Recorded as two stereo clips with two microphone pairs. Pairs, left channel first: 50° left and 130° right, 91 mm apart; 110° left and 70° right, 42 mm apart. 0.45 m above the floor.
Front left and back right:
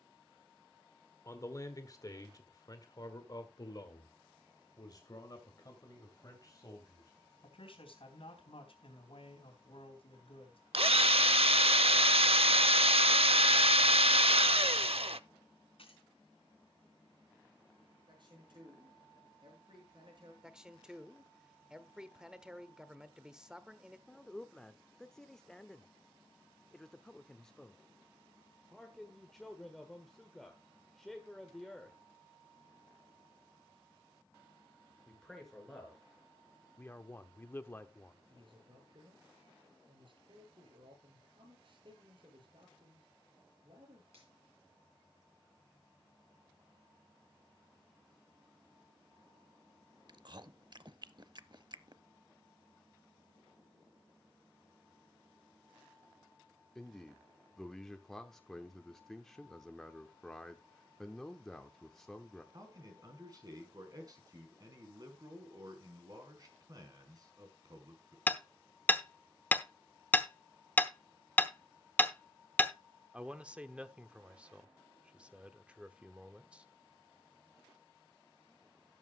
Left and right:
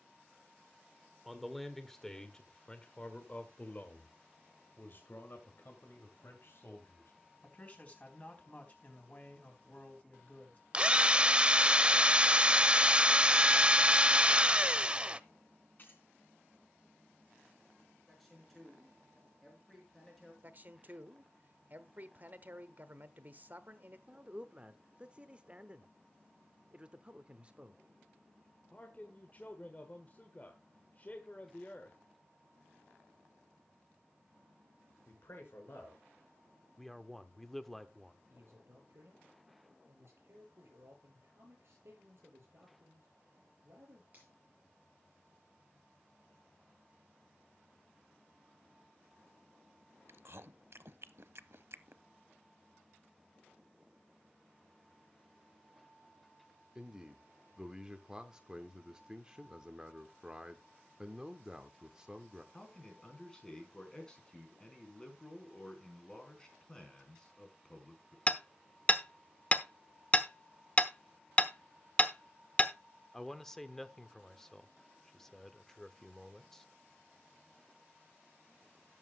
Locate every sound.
1.2 s a man speaking: 10° left, 1.6 m; by 7.1 s 100° left, 3 m
7.4 s a man speaking: 60° left, 3.5 m
10.7 s a drill: 140° right, 0.5 m
15.8 s keys jangling: 65° left, 3 m
18.1 s a man speaking: 165° right, 5.5 m
20.4 s a man speaking: 55° right, 1.0 m
24.1 s a man speaking: 35° right, 0.9 m
28.7 s a man speaking: 135° left, 1.4 m
35.1 s a man speaking: 135° left, 5.5 m
36.8 s a man speaking: 40° left, 0.8 m
38.3 s a man speaking: 100° right, 10 m
44.1 s a finger snap: 125° right, 7 m
50.1 s chewing: 95° right, 0.5 m
56.8 s a man speaking: 30° right, 0.9 m
62.5 s a man speaking: straight behind, 4.5 m
68.3 s hammering: 105° left, 0.9 m
73.1 s a man speaking: 170° left, 0.8 m